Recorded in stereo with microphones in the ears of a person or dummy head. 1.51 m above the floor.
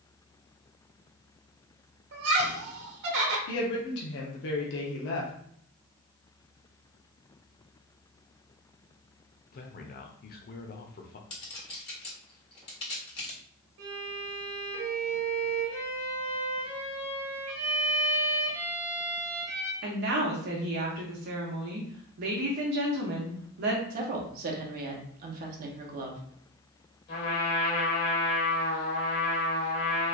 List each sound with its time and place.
2.1 s laughter: 60° right (ahead or behind), 1.2 m
3.5 s a woman speaking: 65° left (ahead or behind), 0.8 m
9.5 s a man speaking: 40° left (ahead or behind), 0.6 m
11.3 s a clink: 30° left (ahead or behind), 2 m
13.8 s a violin: 80° right, 1.1 m
19.8 s a woman speaking: 55° right (ahead or behind), 0.9 m
23.9 s a woman speaking: 50° right (ahead or behind), 0.9 m
27.1 s a trumpet: 35° left (ahead or behind), 1.4 m